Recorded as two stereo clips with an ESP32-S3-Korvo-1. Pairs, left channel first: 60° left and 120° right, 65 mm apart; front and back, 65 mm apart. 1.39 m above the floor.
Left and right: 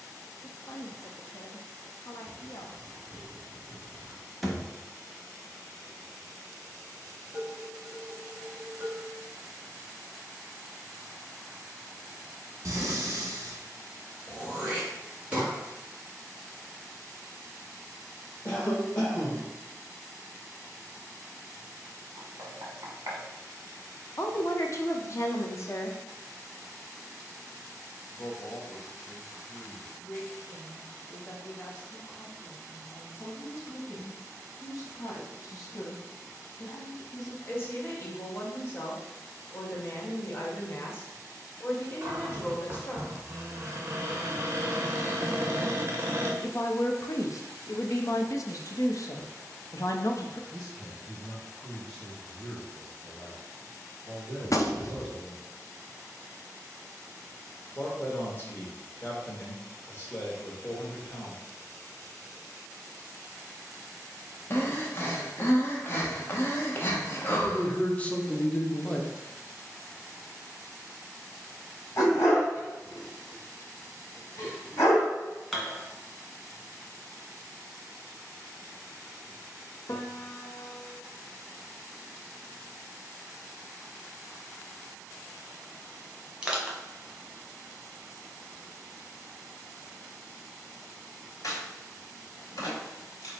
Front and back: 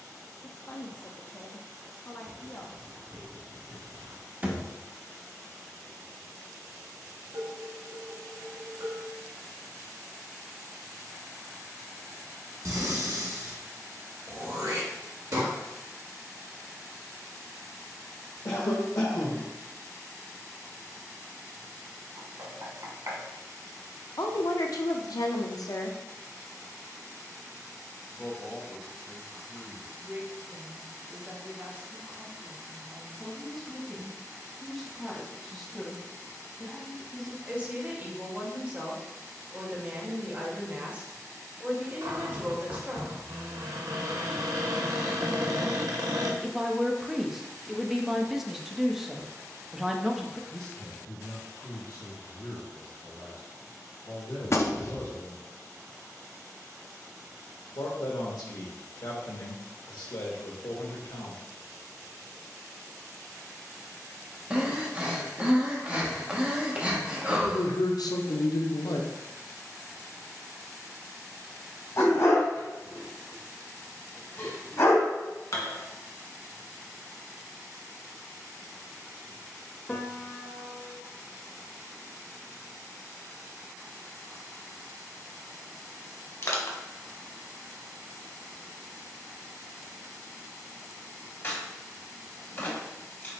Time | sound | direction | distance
0.4 | a woman speaking | 55° left | 0.5 m
2.3 | footsteps | 140° left | 1.6 m
4.4 | a thud | 150° left | 0.8 m
7.3 | dishes clattering | 175° left | 2 m
12.7 | breathing | 155° right | 1.1 m
14.3 | throat clearing | 170° left | 1.5 m
18.4 | a cough | 5° left | 1.0 m
22.2 | knocking | 155° right | 1.0 m
24.2 | a woman speaking | 20° left | 0.6 m
28.1 | a man speaking | 80° left | 1.1 m
30.0 | a woman speaking | 125° left | 1.0 m
33.2 | a woman speaking | 90° left | 1.1 m
37.5 | a woman speaking | 115° left | 1.1 m
42.0 | a cupboard door | 170° right | 0.9 m
46.4 | a woman speaking | 95° left | 0.5 m
50.5 | a man speaking | 10° right | 1.7 m
54.4 | a gunshot | 35° left | 0.5 m
57.7 | a man speaking | 5° left | 1.2 m
64.5 | breathing | 115° left | 0.8 m
67.3 | a man speaking | 10° right | 0.5 m
72.0 | a dog barking | 25° left | 2 m
75.5 | dishes clattering | 25° right | 1.2 m
79.9 | a piano | 75° left | 0.7 m
86.4 | crushing | 40° right | 0.7 m
91.4 | a crack | 50° left | 1.5 m